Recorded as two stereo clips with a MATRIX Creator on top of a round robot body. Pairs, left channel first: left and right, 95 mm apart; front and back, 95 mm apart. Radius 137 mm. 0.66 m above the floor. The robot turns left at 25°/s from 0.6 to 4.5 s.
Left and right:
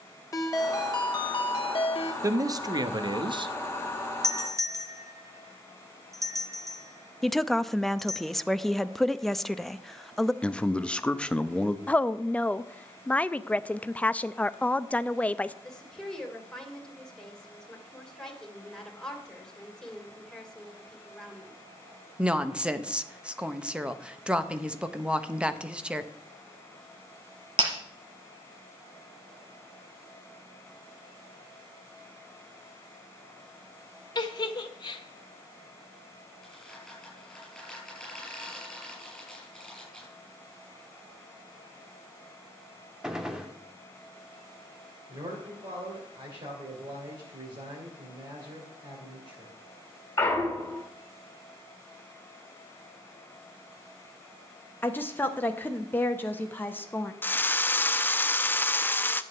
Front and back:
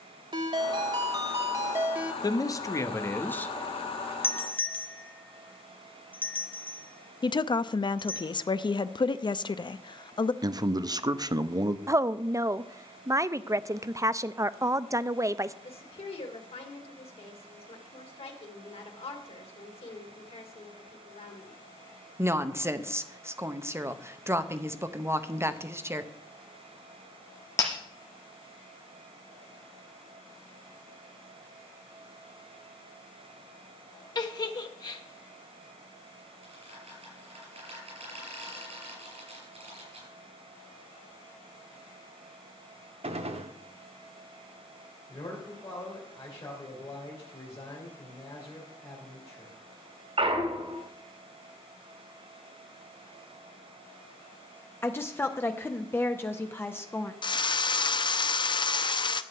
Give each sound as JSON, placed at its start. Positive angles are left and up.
{"t": 0.3, "sound": "a ringtone", "azimuth_deg": 145, "distance_m": 1.6}
{"t": 2.2, "sound": "a man speaking", "azimuth_deg": -40, "distance_m": 1.0}
{"t": 4.2, "sound": "a doorbell", "azimuth_deg": -50, "distance_m": 1.2}
{"t": 7.2, "sound": "a woman speaking", "azimuth_deg": 5, "distance_m": 0.7}
{"t": 10.4, "sound": "a man speaking", "azimuth_deg": 165, "distance_m": 0.8}
{"t": 11.9, "sound": "a woman speaking", "azimuth_deg": 155, "distance_m": 0.6}
{"t": 15.6, "sound": "a woman speaking", "azimuth_deg": 5, "distance_m": 2.5}
{"t": 22.2, "sound": "a woman speaking", "azimuth_deg": -160, "distance_m": 1.0}
{"t": 27.6, "sound": "breaking glass", "azimuth_deg": -60, "distance_m": 4.0}
{"t": 34.1, "sound": "a giggle", "azimuth_deg": 45, "distance_m": 1.2}
{"t": 36.4, "sound": "a squeak", "azimuth_deg": 175, "distance_m": 6.5}
{"t": 43.0, "sound": "a gunshot", "azimuth_deg": -175, "distance_m": 0.9}
{"t": 45.1, "sound": "a man speaking", "azimuth_deg": -55, "distance_m": 3.0}
{"t": 50.2, "sound": "a clunk", "azimuth_deg": 160, "distance_m": 2.0}
{"t": 54.8, "sound": "a woman speaking", "azimuth_deg": 40, "distance_m": 1.2}
{"t": 57.2, "sound": "a drill", "azimuth_deg": 25, "distance_m": 0.8}